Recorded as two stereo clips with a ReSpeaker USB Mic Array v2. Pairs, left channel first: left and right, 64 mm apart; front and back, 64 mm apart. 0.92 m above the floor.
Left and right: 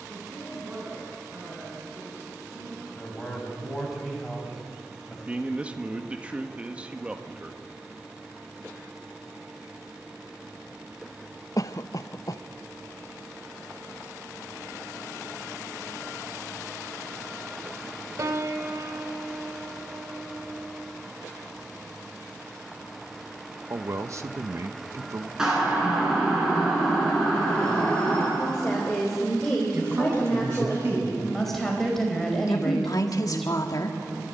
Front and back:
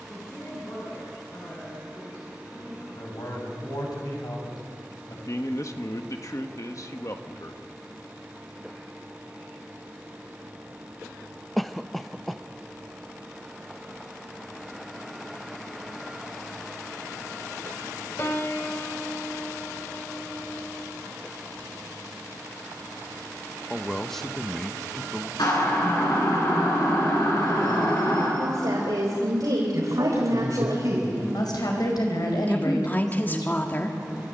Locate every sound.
0.1 s a woman speaking: 25° right, 8 m
3.0 s a man speaking: straight ahead, 6 m
5.3 s a man speaking: 20° right, 1.4 m
11.6 s a cough: 90° left, 0.6 m
18.2 s a piano: 50° right, 1.4 m
23.7 s a man speaking: 80° right, 0.8 m
25.4 s a siren: 10° right, 8 m; by 28.3 s 15° left, 8 m
28.4 s a woman speaking: 165° left, 3.5 m
29.7 s a man speaking: 145° right, 8.5 m
31.1 s a woman speaking: 5° left, 5 m
32.5 s a woman speaking: 60° left, 1.4 m